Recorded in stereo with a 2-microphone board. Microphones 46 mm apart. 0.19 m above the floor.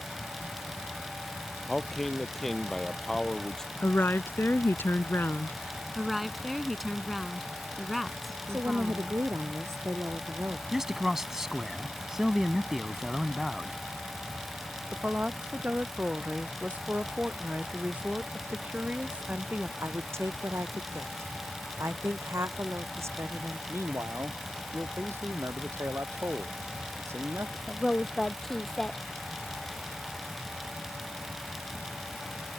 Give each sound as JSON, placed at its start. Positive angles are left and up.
{"t": 1.7, "sound": "a man speaking", "side_deg": 5}
{"t": 3.8, "sound": "a woman speaking", "side_deg": 50}
{"t": 6.0, "sound": "a woman speaking", "side_deg": 0}
{"t": 8.5, "sound": "a woman speaking", "side_deg": -75}
{"t": 10.7, "sound": "a man speaking", "side_deg": -10}
{"t": 14.9, "sound": "a woman speaking", "side_deg": -30}
{"t": 19.8, "sound": "a woman speaking", "side_deg": -70}
{"t": 23.7, "sound": "a man speaking", "side_deg": -65}
{"t": 27.7, "sound": "a woman speaking", "side_deg": 10}